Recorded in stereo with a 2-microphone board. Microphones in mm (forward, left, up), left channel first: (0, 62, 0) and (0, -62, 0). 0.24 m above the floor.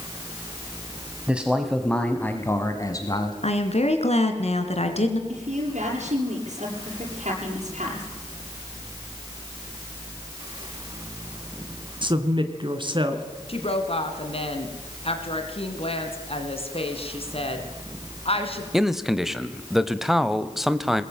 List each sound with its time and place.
1.3 s a man speaking: 10° right (ahead or behind), 1.6 m; by 3.3 s 35° left (ahead or behind), 2 m
3.4 s a woman speaking: 55° left (ahead or behind), 3 m
5.3 s a woman speaking: 65° right (ahead or behind), 7.5 m
12.0 s a woman speaking: 40° right (ahead or behind), 2.5 m
13.5 s a woman speaking: 50° left (ahead or behind), 2.5 m
18.7 s a man speaking: centre (ahead or behind), 1.0 m